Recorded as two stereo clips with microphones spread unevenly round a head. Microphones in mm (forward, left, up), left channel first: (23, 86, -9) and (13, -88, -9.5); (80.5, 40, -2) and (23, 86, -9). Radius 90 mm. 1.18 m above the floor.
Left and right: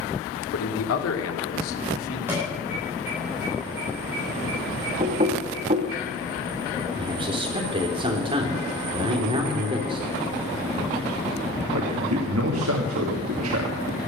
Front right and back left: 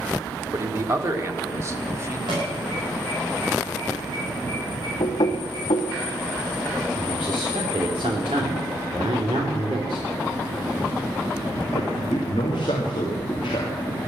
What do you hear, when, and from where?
0.5 s a man speaking: 90° left, 2.5 m
2.3 s an alarm: 175° right, 7 m
5.0 s knocking: 45° right, 1.5 m
7.0 s a man speaking: 160° right, 3 m
11.7 s a man speaking: 100° right, 1.9 m